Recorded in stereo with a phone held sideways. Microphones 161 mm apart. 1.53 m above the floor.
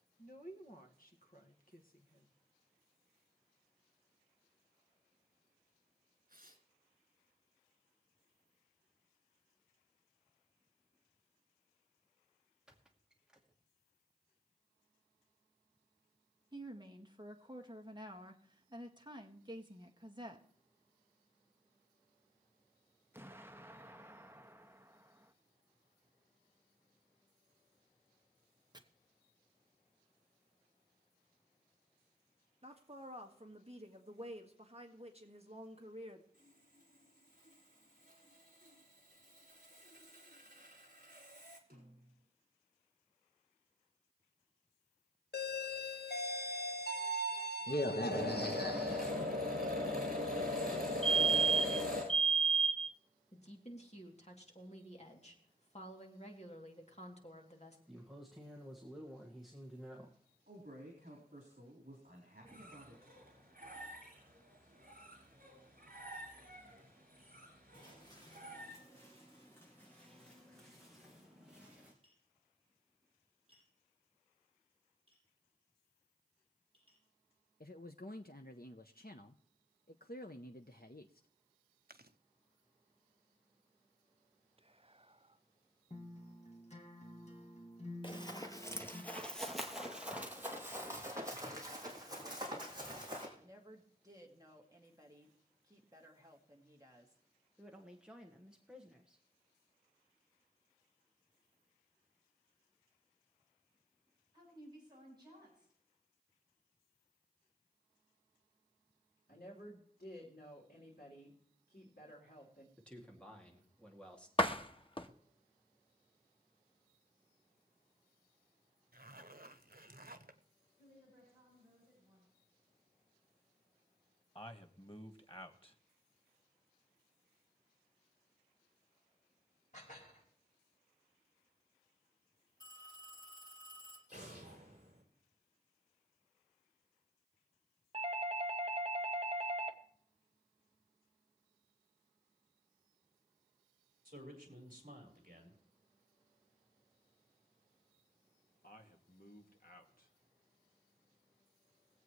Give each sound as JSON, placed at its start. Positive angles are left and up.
{"t": 0.2, "sound": "a woman speaking", "side_deg": 60, "distance_m": 1.8}
{"t": 6.3, "sound": "tearing paper", "side_deg": -60, "distance_m": 3.0}
{"t": 12.7, "sound": "a squeak", "side_deg": -5, "distance_m": 2.0}
{"t": 16.5, "sound": "a woman speaking", "side_deg": -25, "distance_m": 1.9}
{"t": 23.1, "sound": "an explosion", "side_deg": -15, "distance_m": 0.8}
{"t": 28.7, "sound": "chopping", "side_deg": -25, "distance_m": 1.0}
{"t": 32.6, "sound": "a woman speaking", "side_deg": -40, "distance_m": 1.7}
{"t": 36.3, "sound": "sawing", "side_deg": -55, "distance_m": 2.5}
{"t": 41.7, "sound": "a snare drum", "side_deg": -60, "distance_m": 5.5}
{"t": 45.3, "sound": "a doorbell", "side_deg": 90, "distance_m": 1.0}
{"t": 48.1, "sound": "a drill", "side_deg": -60, "distance_m": 8.0}
{"t": 51.0, "sound": "a fire alarm", "side_deg": 5, "distance_m": 0.7}
{"t": 53.3, "sound": "a woman speaking", "side_deg": 45, "distance_m": 2.5}
{"t": 57.9, "sound": "a man speaking", "side_deg": 0, "distance_m": 1.9}
{"t": 60.5, "sound": "a man speaking", "side_deg": -60, "distance_m": 4.0}
{"t": 62.4, "sound": "a squeak", "side_deg": -60, "distance_m": 7.0}
{"t": 67.7, "sound": "footsteps", "side_deg": 30, "distance_m": 5.0}
{"t": 72.0, "sound": "tapping", "side_deg": -35, "distance_m": 9.5}
{"t": 77.6, "sound": "a man speaking", "side_deg": 70, "distance_m": 0.7}
{"t": 81.9, "sound": "chewing", "side_deg": -75, "distance_m": 0.7}
{"t": 84.6, "sound": "whispering", "side_deg": -35, "distance_m": 0.7}
{"t": 85.9, "sound": "a guitar", "side_deg": 45, "distance_m": 2.0}
{"t": 88.0, "sound": "running footsteps", "side_deg": 30, "distance_m": 1.7}
{"t": 93.4, "sound": "a woman speaking", "side_deg": -20, "distance_m": 2.5}
{"t": 97.6, "sound": "a woman speaking", "side_deg": -5, "distance_m": 1.4}
{"t": 104.3, "sound": "a woman speaking", "side_deg": -25, "distance_m": 9.0}
{"t": 109.3, "sound": "a woman speaking", "side_deg": 65, "distance_m": 3.5}
{"t": 112.8, "sound": "a man speaking", "side_deg": 5, "distance_m": 2.5}
{"t": 114.4, "sound": "a door slam", "side_deg": 35, "distance_m": 1.0}
{"t": 118.9, "sound": "a zipper", "side_deg": -70, "distance_m": 0.8}
{"t": 120.8, "sound": "a woman speaking", "side_deg": -15, "distance_m": 8.5}
{"t": 124.3, "sound": "a man speaking", "side_deg": 35, "distance_m": 1.5}
{"t": 129.7, "sound": "dishes clattering", "side_deg": 50, "distance_m": 5.0}
{"t": 132.6, "sound": "a phone ringing", "side_deg": 25, "distance_m": 5.5}
{"t": 134.1, "sound": "an explosion", "side_deg": -45, "distance_m": 4.0}
{"t": 137.9, "sound": "a doorbell", "side_deg": -35, "distance_m": 1.0}
{"t": 144.1, "sound": "a man speaking", "side_deg": -55, "distance_m": 4.0}
{"t": 148.6, "sound": "a man speaking", "side_deg": 65, "distance_m": 2.0}